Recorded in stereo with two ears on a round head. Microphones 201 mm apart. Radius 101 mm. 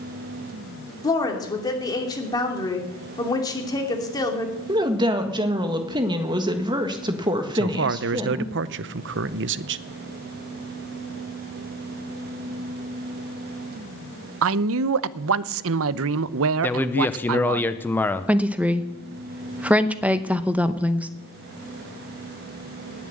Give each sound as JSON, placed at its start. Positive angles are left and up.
{"t": 1.0, "sound": "a woman speaking", "side_deg": 20, "distance_m": 3.0}
{"t": 4.7, "sound": "a woman speaking", "side_deg": -20, "distance_m": 1.7}
{"t": 7.5, "sound": "a man speaking", "side_deg": -55, "distance_m": 0.7}
{"t": 14.4, "sound": "a man speaking", "side_deg": -65, "distance_m": 0.6}
{"t": 16.6, "sound": "a man speaking", "side_deg": 10, "distance_m": 0.7}
{"t": 18.3, "sound": "a woman speaking", "side_deg": -5, "distance_m": 0.8}